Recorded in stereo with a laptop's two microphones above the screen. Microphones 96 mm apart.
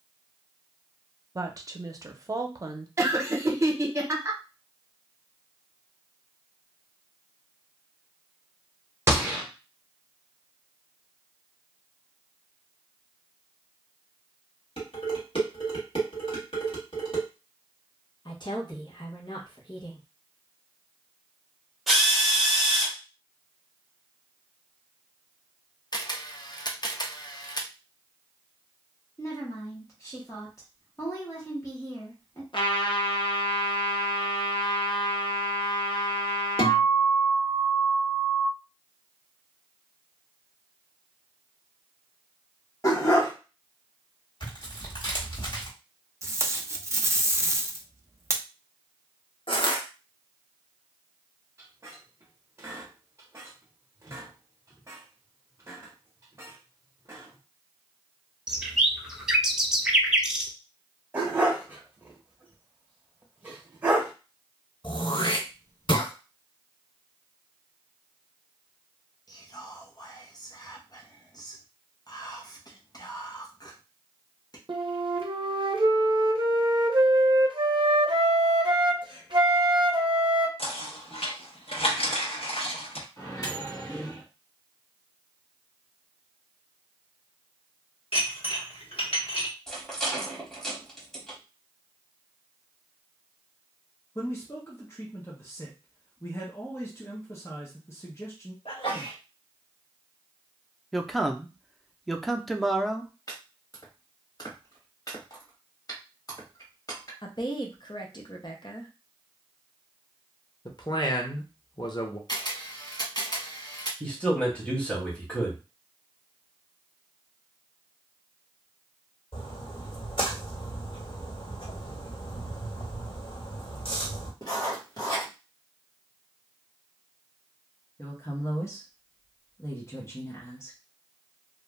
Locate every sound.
1.4 s a woman speaking: 35° right (ahead or behind), 0.6 m
3.0 s laughter: 30° right (ahead or behind), 0.9 m
9.1 s a gunshot: 30° right (ahead or behind), 0.9 m
14.8 s dishes clattering: 70° left (ahead or behind), 1.4 m
18.2 s a woman speaking: 50° left (ahead or behind), 0.8 m
21.9 s a drill: centre (ahead or behind), 0.8 m
25.9 s a camera shutter: 45° left (ahead or behind), 0.5 m
29.2 s a woman speaking: 35° left (ahead or behind), 0.8 m
32.5 s a trumpet: 60° left (ahead or behind), 0.6 m
36.6 s a guitar: 75° left (ahead or behind), 1.3 m
42.8 s a dog barking: 35° left (ahead or behind), 0.8 m
44.4 s tearing paper: 55° left (ahead or behind), 1.3 m
46.2 s tape being pulled: 30° right (ahead or behind), 0.6 m
49.5 s crushing: 60° left (ahead or behind), 0.8 m
51.6 s a squeak: 30° right (ahead or behind), 0.8 m
58.5 s a bird: 10° right (ahead or behind), 0.9 m
61.1 s a dog barking: 20° right (ahead or behind), 1.1 m
64.8 s throat clearing: 55° left (ahead or behind), 1.6 m
69.3 s whispering: 45° left (ahead or behind), 0.8 m
74.7 s a flute: 55° right (ahead or behind), 0.6 m
80.6 s knocking: 80° left, 0.8 m
83.2 s a microwave: 45° left (ahead or behind), 1.7 m
88.1 s dishes clattering: 80° left, 1.2 m
89.7 s a rattle: 5° left (ahead or behind), 1.1 m
94.2 s a man speaking: 30° left (ahead or behind), 0.6 m
98.7 s a sneeze: 65° left (ahead or behind), 1.1 m
100.9 s a man speaking: centre (ahead or behind), 0.6 m
103.3 s chopping: 40° left (ahead or behind), 1.2 m
107.2 s a woman speaking: 50° left (ahead or behind), 0.6 m
110.7 s a man speaking: 50° left (ahead or behind), 0.8 m
112.3 s a camera shutter: 45° left (ahead or behind), 1.2 m
114.0 s a man speaking: 15° left (ahead or behind), 1.1 m
119.3 s a splash: 70° left (ahead or behind), 1.4 m
124.4 s writing: 45° left (ahead or behind), 1.3 m
128.0 s a woman speaking: 30° left (ahead or behind), 0.8 m